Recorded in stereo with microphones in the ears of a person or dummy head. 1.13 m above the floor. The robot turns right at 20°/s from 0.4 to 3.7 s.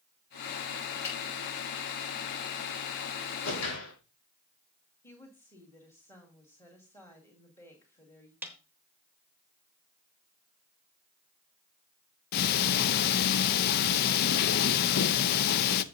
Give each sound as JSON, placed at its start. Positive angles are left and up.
{"t": 1.0, "sound": "a finger snap", "side_deg": 10, "distance_m": 6.0}
{"t": 3.4, "sound": "a whoosh", "side_deg": 80, "distance_m": 3.0}
{"t": 5.0, "sound": "a woman speaking", "side_deg": 15, "distance_m": 1.9}
{"t": 8.4, "sound": "a snare drum", "side_deg": -10, "distance_m": 1.0}
{"t": 12.3, "sound": "ticking", "side_deg": 55, "distance_m": 0.6}